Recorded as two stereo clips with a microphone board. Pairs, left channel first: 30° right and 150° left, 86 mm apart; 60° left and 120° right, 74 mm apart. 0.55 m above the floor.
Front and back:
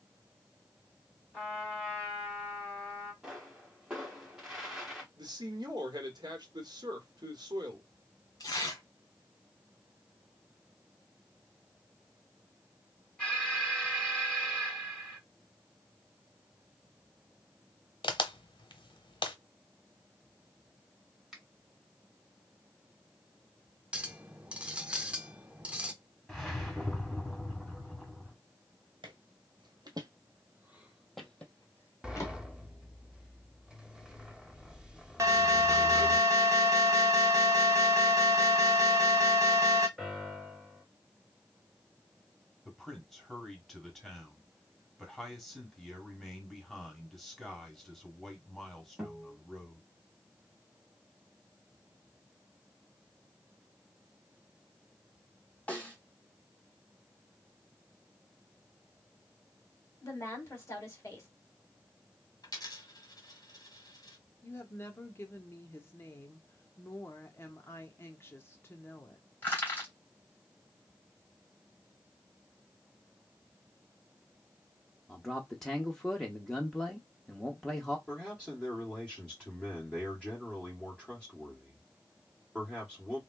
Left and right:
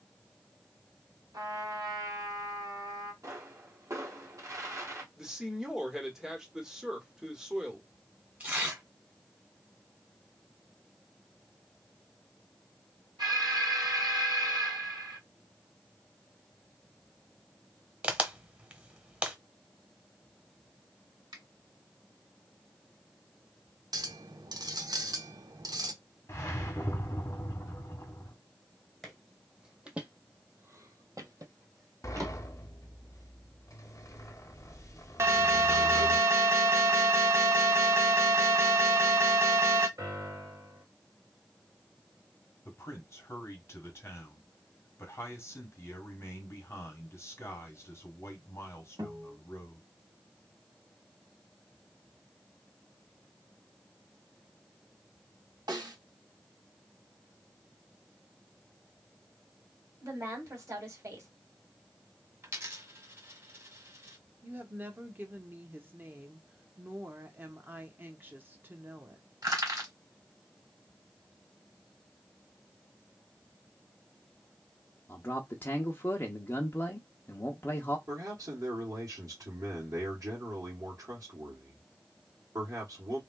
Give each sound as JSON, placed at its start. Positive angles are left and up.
{"t": 1.3, "sound": "a trumpet", "azimuth_deg": -105, "distance_m": 2.5}
{"t": 3.2, "sound": "a pop", "azimuth_deg": -130, "distance_m": 1.5}
{"t": 5.2, "sound": "a man speaking", "azimuth_deg": 160, "distance_m": 1.2}
{"t": 8.4, "sound": "tearing paper", "azimuth_deg": -55, "distance_m": 1.3}
{"t": 13.2, "sound": "an alarm", "azimuth_deg": -110, "distance_m": 1.6}
{"t": 18.0, "sound": "a crack", "azimuth_deg": -45, "distance_m": 0.8}
{"t": 21.3, "sound": "a finger snap", "azimuth_deg": -125, "distance_m": 2.0}
{"t": 23.9, "sound": "a clink", "azimuth_deg": -135, "distance_m": 0.6}
{"t": 26.3, "sound": "a whoosh", "azimuth_deg": 60, "distance_m": 1.5}
{"t": 29.0, "sound": "footsteps", "azimuth_deg": 150, "distance_m": 1.3}
{"t": 32.0, "sound": "a sliding door", "azimuth_deg": 70, "distance_m": 0.8}
{"t": 35.2, "sound": "an alarm", "azimuth_deg": -165, "distance_m": 0.8}
{"t": 40.0, "sound": "a piano", "azimuth_deg": -115, "distance_m": 2.0}
{"t": 42.6, "sound": "a man speaking", "azimuth_deg": 55, "distance_m": 1.4}
{"t": 49.0, "sound": "a guitar", "azimuth_deg": -125, "distance_m": 2.0}
{"t": 55.7, "sound": "a snare drum", "azimuth_deg": -105, "distance_m": 1.6}
{"t": 60.0, "sound": "a woman speaking", "azimuth_deg": -80, "distance_m": 2.0}
{"t": 62.4, "sound": "a dropped coin", "azimuth_deg": -70, "distance_m": 1.5}
{"t": 64.4, "sound": "a woman speaking", "azimuth_deg": -75, "distance_m": 0.9}
{"t": 69.4, "sound": "crushing", "azimuth_deg": -95, "distance_m": 2.0}
{"t": 75.1, "sound": "a man speaking", "azimuth_deg": 50, "distance_m": 0.7}
{"t": 78.1, "sound": "a man speaking", "azimuth_deg": -110, "distance_m": 1.9}